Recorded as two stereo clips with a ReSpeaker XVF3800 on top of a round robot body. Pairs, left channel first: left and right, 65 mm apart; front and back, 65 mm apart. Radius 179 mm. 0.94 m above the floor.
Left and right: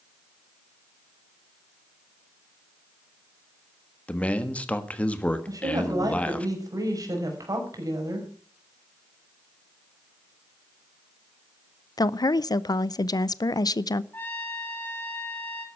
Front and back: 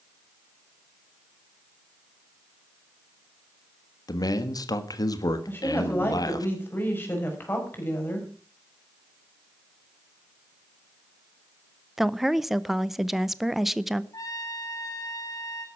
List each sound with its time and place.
4.1 s a man speaking: 20° left, 1.6 m
5.5 s a woman speaking: 60° right, 5.5 m
12.0 s a woman speaking: 95° left, 0.7 m
14.1 s a trumpet: 25° left, 5.5 m